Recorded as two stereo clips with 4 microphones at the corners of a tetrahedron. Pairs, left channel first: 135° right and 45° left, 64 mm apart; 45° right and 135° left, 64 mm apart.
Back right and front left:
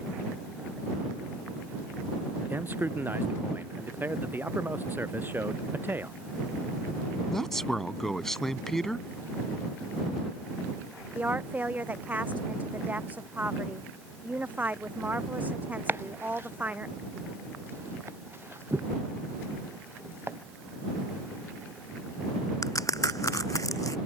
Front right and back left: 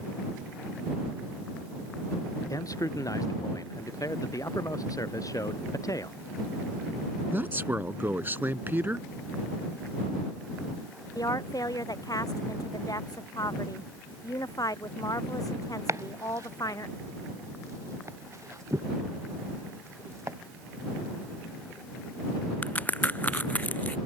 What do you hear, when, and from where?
2.5 s a man speaking: 15° right
7.3 s a man speaking: 145° left
11.2 s a woman speaking: 20° right
15.9 s chopping: 95° left
22.6 s a crack: 110° right